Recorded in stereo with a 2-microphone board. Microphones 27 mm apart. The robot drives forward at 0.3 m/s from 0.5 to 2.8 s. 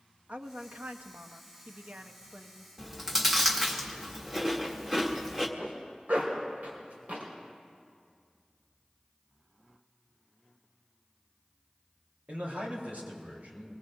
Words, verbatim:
I was unkind to Mama, he began explaining. In the height of this diversion,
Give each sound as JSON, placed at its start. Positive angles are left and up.
{"t": 0.3, "sound": "a woman speaking", "side_deg": -65, "distance_m": 0.9}
{"t": 2.8, "sound": "chewing", "side_deg": -15, "distance_m": 1.5}
{"t": 5.6, "sound": "a zipper", "side_deg": -65, "distance_m": 4.5}
{"t": 12.3, "sound": "a man speaking", "side_deg": -70, "distance_m": 3.5}